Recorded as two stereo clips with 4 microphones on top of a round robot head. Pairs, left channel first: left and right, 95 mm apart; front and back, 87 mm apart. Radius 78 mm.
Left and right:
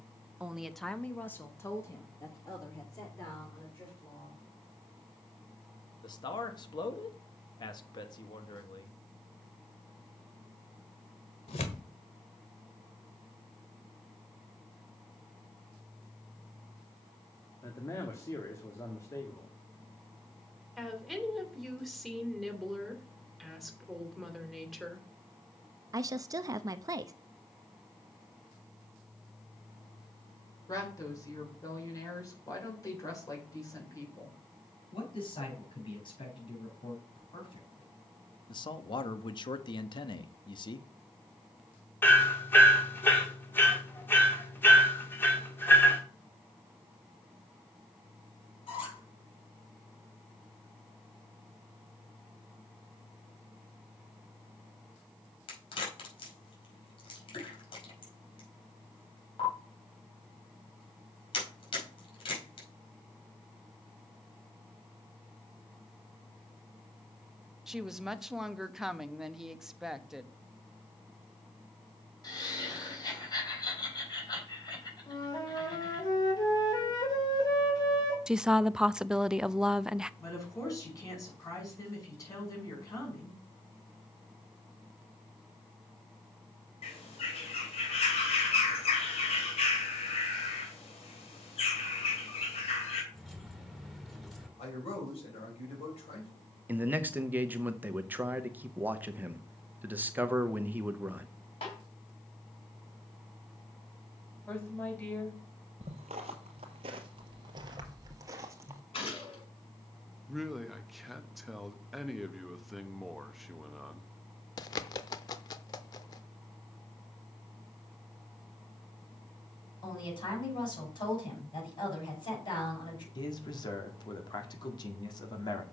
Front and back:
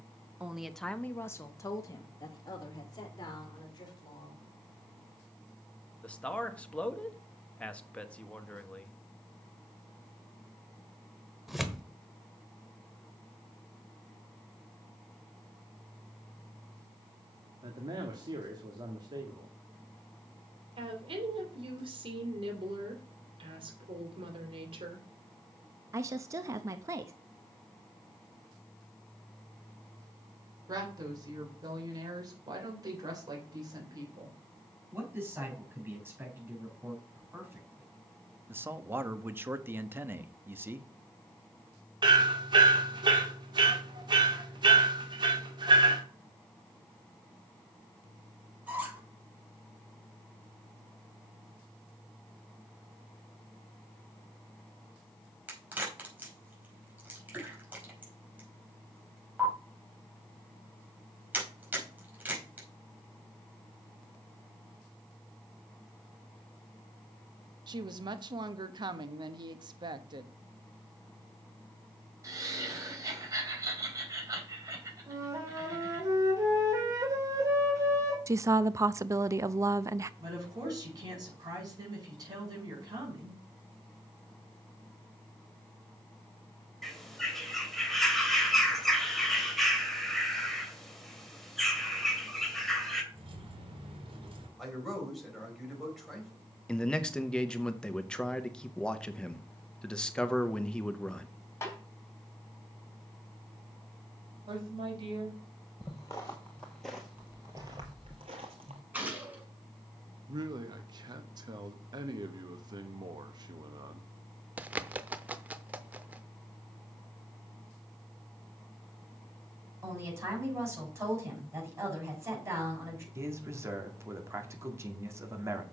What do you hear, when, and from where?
0.4 s a woman speaking: 140° right, 0.7 m; by 4.4 s 35° left, 3 m
6.0 s a man speaking: 70° left, 1.3 m
11.5 s tearing paper: 90° left, 1.3 m
17.6 s a man speaking: 145° left, 1.4 m
20.8 s a woman speaking: straight behind, 2.5 m
25.9 s a woman speaking: 135° right, 0.5 m
30.7 s a woman speaking: 140° left, 3 m
34.9 s a man speaking: 115° left, 5 m
38.5 s a man speaking: 115° left, 0.9 m
42.0 s hammering: 155° left, 2.5 m
48.7 s a squeak: 110° left, 6.5 m
55.5 s a crack: 110° left, 4.5 m
67.7 s a woman speaking: 175° right, 0.9 m
72.2 s laughter: 130° left, 5 m
75.1 s a flute: 130° left, 3 m
78.3 s a woman speaking: 170° right, 0.5 m
80.2 s a woman speaking: 140° left, 5.5 m
86.8 s a bird: 85° left, 2.5 m
93.1 s keys jangling: straight behind, 2 m
94.6 s a man speaking: 90° left, 4.5 m
96.7 s a man speaking: 65° right, 0.9 m
101.6 s a snare drum: 55° left, 3 m
104.5 s a woman speaking: 160° left, 5 m
105.8 s footsteps: 60° right, 1.5 m; by 108.8 s 150° right, 1.5 m
108.9 s a gunshot: 110° left, 6.5 m
110.3 s a man speaking: straight behind, 0.9 m
114.6 s a bird: 115° left, 0.5 m
119.8 s a woman speaking: 120° left, 6 m
123.2 s a man speaking: 125° left, 2 m